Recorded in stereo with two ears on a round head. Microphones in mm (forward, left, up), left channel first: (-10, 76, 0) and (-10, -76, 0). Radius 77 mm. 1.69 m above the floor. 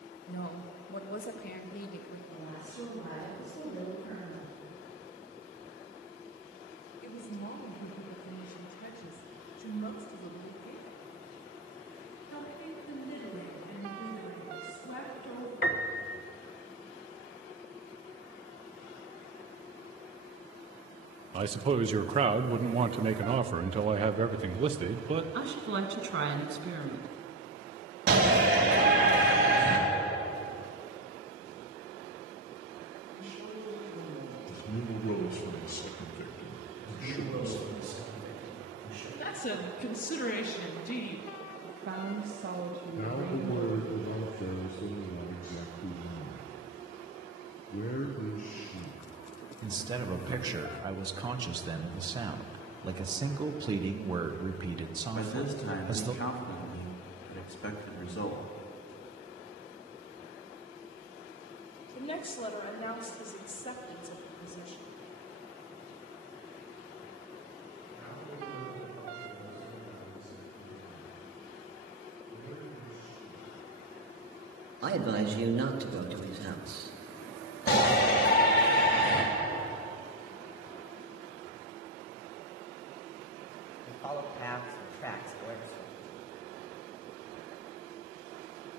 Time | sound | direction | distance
0.3 | a woman speaking | 55° left (ahead or behind) | 0.9 m
2.3 | a woman speaking | 60° left (ahead or behind) | 4.5 m
7.0 | a woman speaking | 55° left (ahead or behind) | 1.4 m
12.3 | a woman speaking | 85° left | 3 m
15.6 | a piano | 55° left (ahead or behind) | 1.1 m
21.3 | a man speaking | 35° right (ahead or behind) | 0.6 m
25.4 | a woman speaking | 75° right (ahead or behind) | 1.6 m
28.1 | a shout | 60° right (ahead or behind) | 2.5 m
33.1 | a man speaking | 55° right (ahead or behind) | 3.5 m
34.5 | a man speaking | 60° left (ahead or behind) | 1.5 m
36.8 | a man speaking | 70° right (ahead or behind) | 3 m
39.2 | a woman speaking | 50° left (ahead or behind) | 1.0 m
41.6 | a woman speaking | 60° right (ahead or behind) | 0.9 m
43.0 | a man speaking | 50° left (ahead or behind) | 1.0 m
49.6 | a man speaking | 25° right (ahead or behind) | 0.9 m
55.1 | a man speaking | 70° left (ahead or behind) | 1.5 m
62.0 | a woman speaking | 30° left (ahead or behind) | 1.0 m
67.9 | a man speaking | 15° right (ahead or behind) | 6.5 m
74.8 | a man speaking | 65° right (ahead or behind) | 1.3 m
77.7 | a shout | 55° left (ahead or behind) | 2.5 m
83.9 | a man speaking | 15° left (ahead or behind) | 1.2 m